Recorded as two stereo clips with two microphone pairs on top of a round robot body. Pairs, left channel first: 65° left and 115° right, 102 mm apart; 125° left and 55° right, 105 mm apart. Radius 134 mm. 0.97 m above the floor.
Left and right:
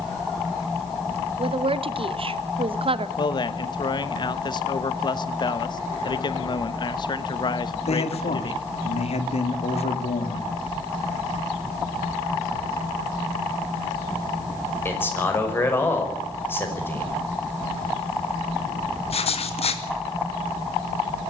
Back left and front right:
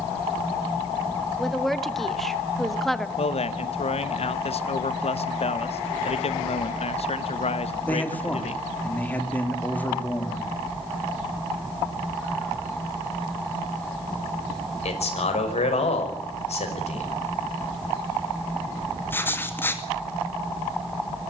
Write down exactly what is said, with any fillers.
With a word to Guiche, who is clever. Well then, in throwing out this overplus of ballast, at a given moment I am certain to rise with they great rapidity. And they had been overborne. It's not over at all, said the Dean.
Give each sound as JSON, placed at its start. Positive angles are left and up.
{"t": 1.4, "sound": "a woman speaking", "azimuth_deg": -150, "distance_m": 1.1}
{"t": 3.2, "sound": "a man speaking", "azimuth_deg": 110, "distance_m": 1.0}
{"t": 7.8, "sound": "a man speaking", "azimuth_deg": 50, "distance_m": 3.0}
{"t": 14.8, "sound": "a man speaking", "azimuth_deg": 135, "distance_m": 5.0}
{"t": 19.1, "sound": "writing", "azimuth_deg": 60, "distance_m": 2.5}